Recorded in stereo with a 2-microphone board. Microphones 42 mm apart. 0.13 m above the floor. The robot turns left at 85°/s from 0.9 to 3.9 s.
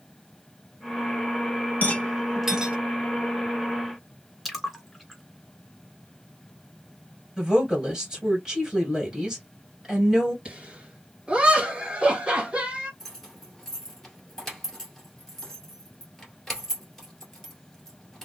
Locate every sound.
1.8 s a rattle: 40° left (ahead or behind), 1.0 m; by 2.8 s 30° right (ahead or behind), 1.0 m
4.5 s a splash: 5° right (ahead or behind), 1.4 m
7.4 s a woman speaking: 15° right (ahead or behind), 2.5 m
10.4 s laughter: 20° right (ahead or behind), 2.5 m
13.0 s keys jangling: 10° left (ahead or behind), 1.8 m